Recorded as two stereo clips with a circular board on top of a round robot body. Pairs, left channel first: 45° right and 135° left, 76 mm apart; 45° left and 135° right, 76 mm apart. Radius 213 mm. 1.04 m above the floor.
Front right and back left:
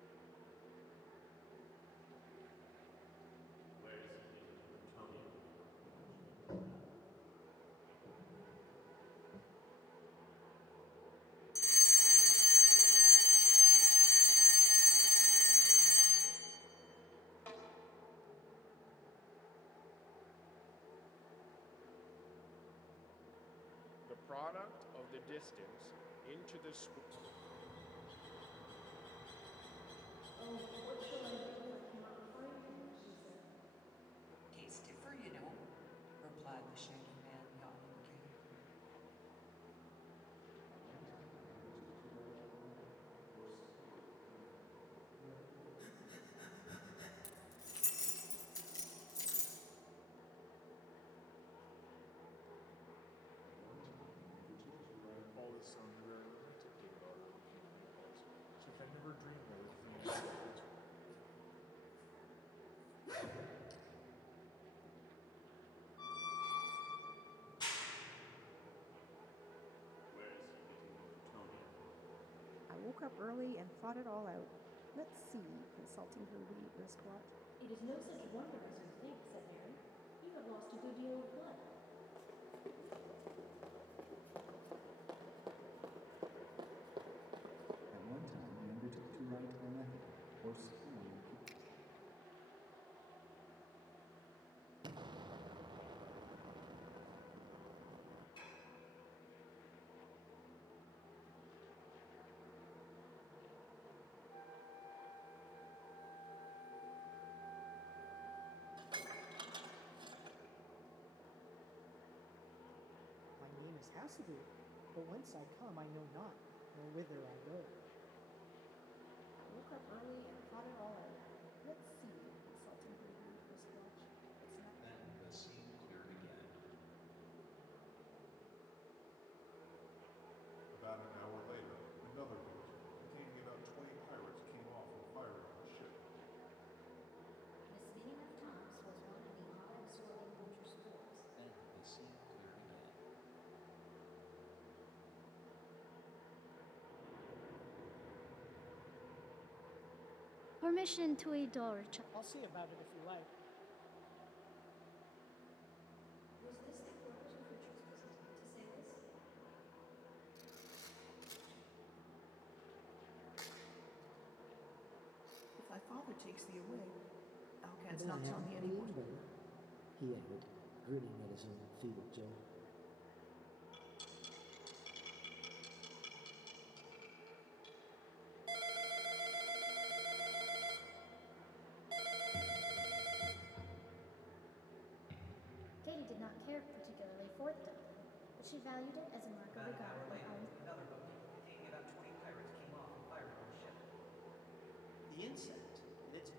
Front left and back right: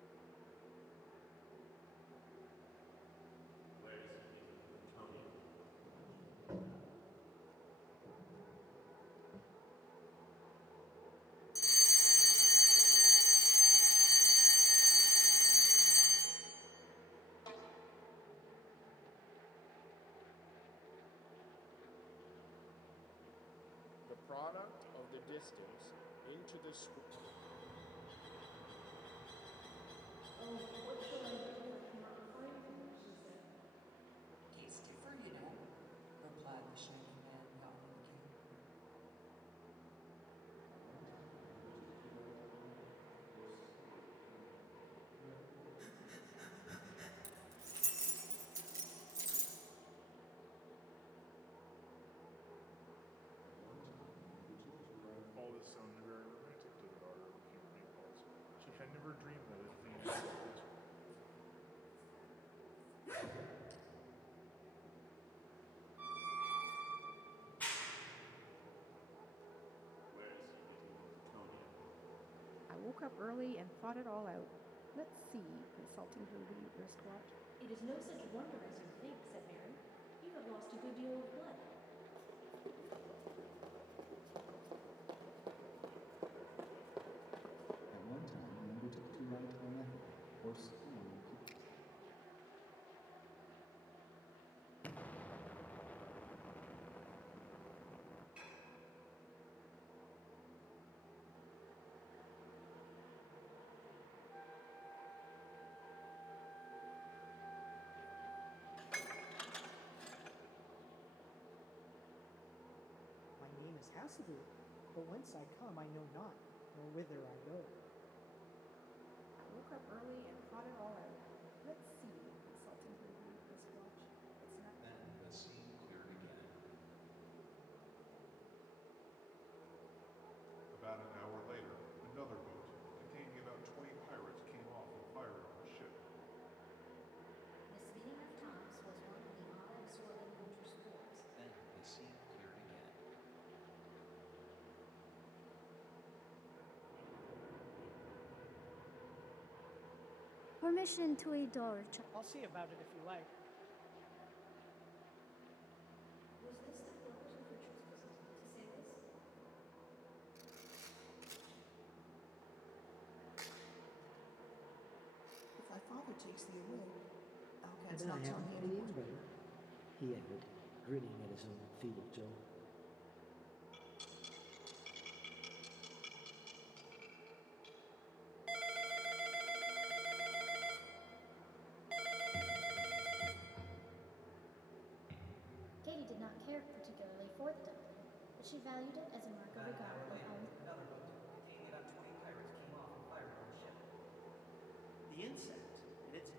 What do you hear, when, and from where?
3.8 s a man speaking: 5° right, 9.5 m
5.8 s a sliding door: 80° right, 0.8 m
11.6 s a fire alarm: 5° left, 3 m
17.5 s a snare drum: 15° left, 4.5 m
24.1 s a man speaking: 35° left, 0.6 m
27.1 s a bird: 30° right, 10 m
30.4 s a woman speaking: 75° right, 5 m
34.5 s a woman speaking: 120° right, 3.5 m
40.7 s a man speaking: 85° right, 9 m
45.8 s breathing: 50° right, 4 m
47.2 s keys jangling: 85° right, 4.5 m
53.4 s a man speaking: 15° right, 6.5 m
55.4 s a man speaking: 65° right, 1.3 m
59.7 s a zipper: 15° right, 3 m
66.0 s a squeak: 65° right, 0.6 m
67.5 s a clap: 25° right, 4.5 m
70.1 s a man speaking: 95° right, 3 m
72.7 s a woman speaking: 160° left, 0.8 m
77.6 s a woman speaking: 40° right, 2.5 m
82.2 s running footsteps: 100° right, 4 m; by 87.8 s 125° left, 1.9 m
87.9 s a man speaking: 80° left, 2 m
91.5 s a finger snap: 40° left, 2.5 m
94.8 s an explosion: 115° left, 0.6 m
98.4 s dishes clattering: 60° right, 5 m
104.3 s a flute: 35° right, 3 m
108.8 s dishes clattering: 125° left, 2.5 m
113.4 s a man speaking: 95° left, 0.7 m
119.4 s a woman speaking: 70° right, 2.5 m
124.8 s a man speaking: 85° right, 4.5 m
130.7 s a man speaking: 55° right, 3 m
137.7 s a woman speaking: 45° right, 7.5 m
141.4 s a man speaking: 45° right, 2 m
146.8 s an explosion: 95° right, 9 m
150.6 s a woman speaking: 65° left, 0.5 m
152.1 s a man speaking: 60° right, 0.7 m
156.4 s a woman speaking: 25° right, 5 m
160.3 s a camera shutter: 80° right, 0.8 m
165.6 s a man speaking: 25° left, 2.5 m
167.9 s a man speaking: 125° left, 1.1 m
173.7 s cutlery clinking: 30° right, 6.5 m
178.5 s a ringtone: 150° left, 0.6 m
182.3 s footsteps: 35° right, 4 m; by 185.6 s 70° right, 7.5 m
185.8 s a woman speaking: 95° right, 1.7 m
189.5 s a man speaking: 95° right, 7 m
195.1 s a man speaking: 20° right, 2.5 m